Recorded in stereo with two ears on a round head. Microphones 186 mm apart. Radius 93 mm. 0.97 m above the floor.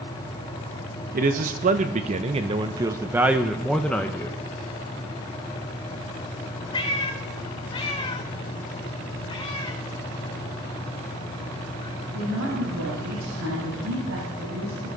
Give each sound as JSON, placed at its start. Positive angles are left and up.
{"t": 1.1, "sound": "a man speaking", "side_deg": -40, "distance_m": 1.2}
{"t": 6.7, "sound": "a cat meowing", "side_deg": 25, "distance_m": 1.2}
{"t": 12.1, "sound": "a woman speaking", "side_deg": -70, "distance_m": 7.0}